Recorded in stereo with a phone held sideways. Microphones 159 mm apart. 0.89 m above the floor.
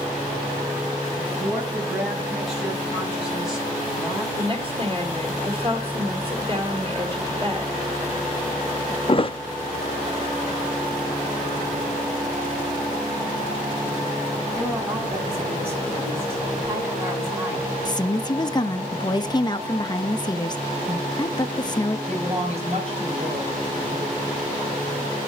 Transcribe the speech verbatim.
Work the breath, mixture of consciousness. The next thing I knew, I felt someone sit down on the edge of the bed. As soon as he was gone, the boys came out from behind the cedars and pumped up the snow. It belongs much to the world.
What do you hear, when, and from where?
1.1 s a woman speaking: 5° right (ahead or behind), 7.5 m
4.4 s a woman speaking: 40° right (ahead or behind), 3.5 m
9.1 s a thud: 35° left (ahead or behind), 0.6 m
14.6 s a woman speaking: 15° right (ahead or behind), 6.5 m
17.9 s a woman speaking: 30° left (ahead or behind), 0.6 m
22.1 s a woman speaking: 45° right (ahead or behind), 5 m